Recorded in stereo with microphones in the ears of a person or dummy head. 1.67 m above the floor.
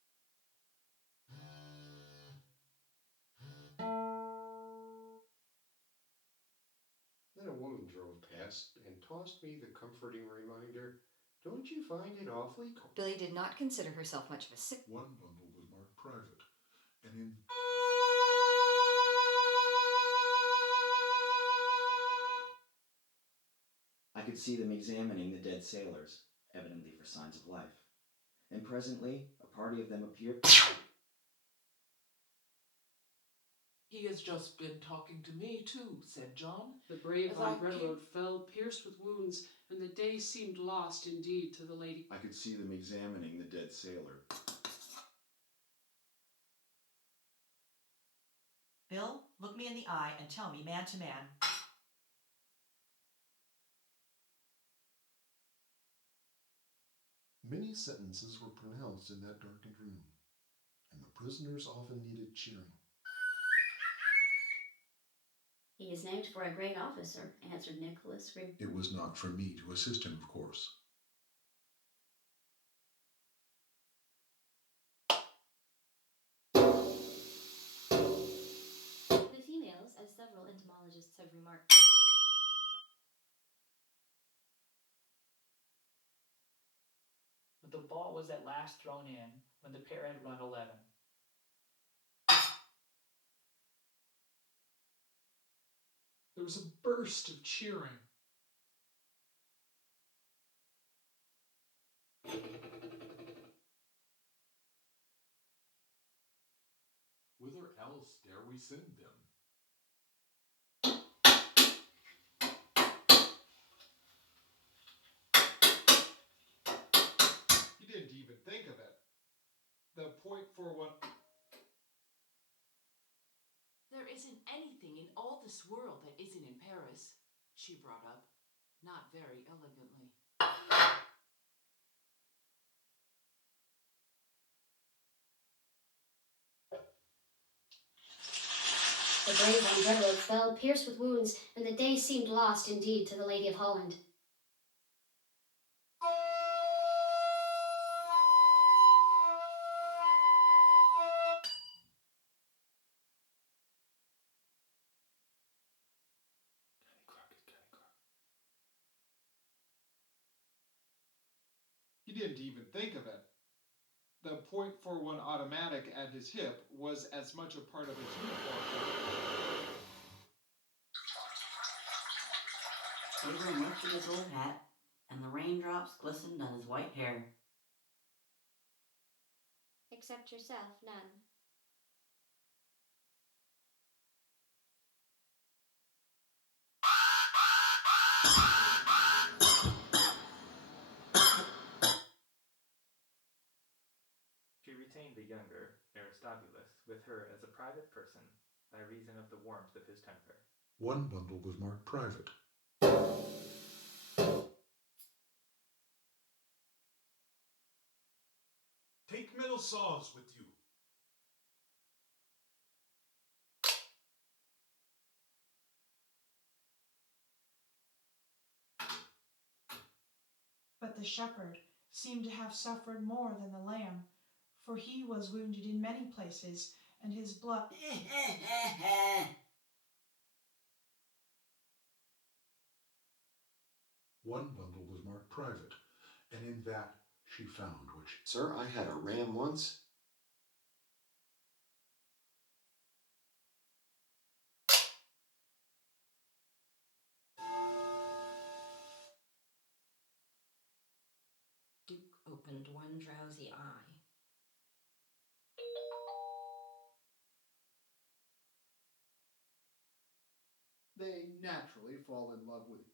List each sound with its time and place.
1.3 s a phone buzzing: 10° left (ahead or behind), 1.7 m
3.8 s a guitar: 40° right (ahead or behind), 1.1 m
7.3 s a man speaking: 30° left (ahead or behind), 2 m
13.0 s a woman speaking: 20° right (ahead or behind), 0.6 m
14.8 s a man speaking: 40° left (ahead or behind), 2.5 m
17.5 s a violin: 20° left (ahead or behind), 1.7 m
24.1 s a man speaking: 45° left (ahead or behind), 0.8 m
30.4 s a gunshot: centre (ahead or behind), 0.8 m
33.9 s a woman speaking: 30° left (ahead or behind), 1.6 m
36.9 s a woman speaking: 55° left (ahead or behind), 1.2 m
42.1 s a man speaking: 55° left (ahead or behind), 0.8 m
44.3 s writing: 75° left (ahead or behind), 0.8 m
48.9 s a man speaking: 5° right (ahead or behind), 1.2 m
51.4 s dishes clattering: 50° left (ahead or behind), 1.3 m
57.4 s a man speaking: 40° right (ahead or behind), 0.7 m
63.0 s a bird: centre (ahead or behind), 1.6 m
65.8 s a woman speaking: 15° left (ahead or behind), 1.4 m
68.6 s a man speaking: 50° left (ahead or behind), 1.1 m
75.1 s a clap: 5° right (ahead or behind), 0.7 m
76.5 s tapping: 25° right (ahead or behind), 0.7 m
79.3 s a woman speaking: centre (ahead or behind), 0.8 m
81.7 s a bell: 25° left (ahead or behind), 0.8 m
87.6 s a man speaking: 30° left (ahead or behind), 2.5 m
92.3 s dishes clattering: 35° left (ahead or behind), 1.3 m
96.4 s a woman speaking: 30° left (ahead or behind), 2.5 m
102.2 s cutlery clinking: 15° left (ahead or behind), 2.5 m
107.4 s a man speaking: 35° left (ahead or behind), 1.6 m
110.8 s hammering: 30° left (ahead or behind), 2.5 m
117.8 s a woman speaking: 25° left (ahead or behind), 2.5 m
121.0 s a pop: 20° left (ahead or behind), 2 m
123.9 s a woman speaking: 65° left (ahead or behind), 1.0 m
130.4 s dishes clattering: 55° left (ahead or behind), 1.2 m
136.7 s crumpling: 30° left (ahead or behind), 2.5 m
139.3 s a woman speaking: 25° left (ahead or behind), 2.5 m
146.0 s a flute: 5° left (ahead or behind), 2.5 m
151.4 s cutlery clinking: 10° right (ahead or behind), 1.2 m
156.8 s whispering: 45° left (ahead or behind), 1.0 m
162.1 s a woman speaking: 5° left (ahead or behind), 1.2 m
167.8 s breathing: centre (ahead or behind), 0.7 m
170.9 s a running tap: 25° left (ahead or behind), 1.7 m
173.2 s a man speaking: 40° left (ahead or behind), 1.8 m
179.9 s a woman speaking: 25° right (ahead or behind), 0.8 m
186.8 s an alarm: 40° left (ahead or behind), 1.0 m
188.2 s a cough: 60° left (ahead or behind), 0.7 m
194.6 s a man speaking: 5° left (ahead or behind), 2 m
200.8 s a man speaking: 20° right (ahead or behind), 0.8 m
202.8 s tapping: 30° right (ahead or behind), 0.7 m
205.0 s a rattle: centre (ahead or behind), 1.8 m
209.1 s a man speaking: 75° left (ahead or behind), 1.0 m
213.6 s a camera shutter: centre (ahead or behind), 0.5 m
218.8 s a cupboard door: 15° left (ahead or behind), 2.5 m
220.8 s a woman speaking: 35° left (ahead or behind), 3 m
227.7 s laughter: 5° left (ahead or behind), 2.5 m
234.2 s a man speaking: 30° left (ahead or behind), 2 m
238.3 s a man speaking: 20° right (ahead or behind), 0.8 m
244.7 s a camera shutter: 10° right (ahead or behind), 0.9 m
247.4 s a bell: 30° left (ahead or behind), 3 m
251.9 s a woman speaking: 50° left (ahead or behind), 1.0 m
255.6 s a ringtone: 15° left (ahead or behind), 1.9 m
261.0 s a man speaking: 35° left (ahead or behind), 0.9 m